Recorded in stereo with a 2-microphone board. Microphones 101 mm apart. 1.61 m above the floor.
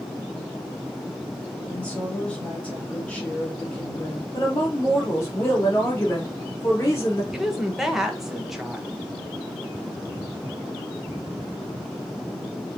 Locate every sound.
1.7 s a woman speaking: 10° left (ahead or behind), 2 m
4.3 s a woman speaking: 25° left (ahead or behind), 2.5 m
7.3 s a woman speaking: 5° right (ahead or behind), 1.0 m